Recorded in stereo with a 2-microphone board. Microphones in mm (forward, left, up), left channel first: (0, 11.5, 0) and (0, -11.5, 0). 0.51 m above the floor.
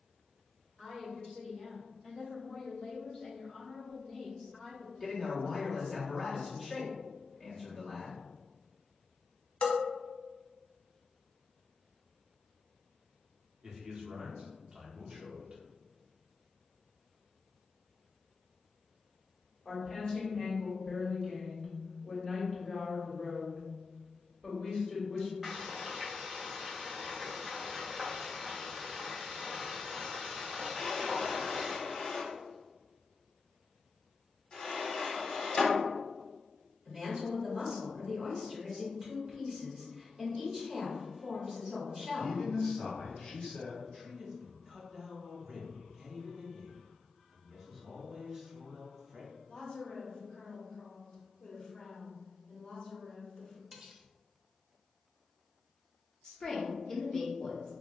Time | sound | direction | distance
0.8 | a woman speaking | 10° left (ahead or behind) | 1.6 m
5.0 | a man speaking | 10° left (ahead or behind) | 1.4 m
9.6 | a bell | 75° left (ahead or behind) | 0.8 m
13.6 | a man speaking | 30° right (ahead or behind) | 0.7 m
19.6 | a woman speaking | 30° left (ahead or behind) | 1.5 m
25.4 | frying | 20° right (ahead or behind) | 1.4 m
30.8 | a drawer | 45° left (ahead or behind) | 1.4 m
36.9 | a woman speaking | 20° right (ahead or behind) | 1.7 m
42.2 | a man speaking | 45° left (ahead or behind) | 1.1 m
43.8 | a man speaking | 15° right (ahead or behind) | 0.7 m
49.5 | a woman speaking | 45° left (ahead or behind) | 1.0 m
53.7 | cutlery clinking | 15° right (ahead or behind) | 0.8 m
56.2 | a woman speaking | 20° left (ahead or behind) | 1.0 m